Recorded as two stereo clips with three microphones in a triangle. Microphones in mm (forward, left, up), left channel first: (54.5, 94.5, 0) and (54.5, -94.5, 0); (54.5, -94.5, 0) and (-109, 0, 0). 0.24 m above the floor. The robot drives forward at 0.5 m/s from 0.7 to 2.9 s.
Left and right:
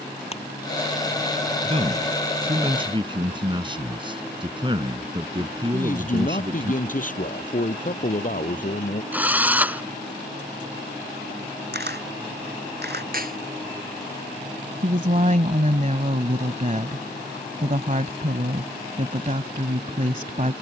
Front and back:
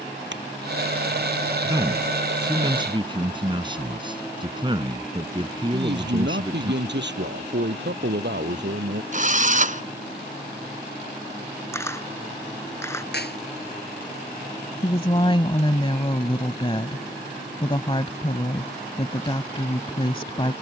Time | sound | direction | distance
0.3 | crushing | 145° left | ?
1.6 | a man speaking | 140° right | ?
5.7 | a man speaking | 135° left | ?
9.1 | a drill | 170° right | ?
11.7 | a camera shutter | 105° right | ?
13.1 | a clap | 55° right | ?
14.8 | a woman speaking | 75° right | ?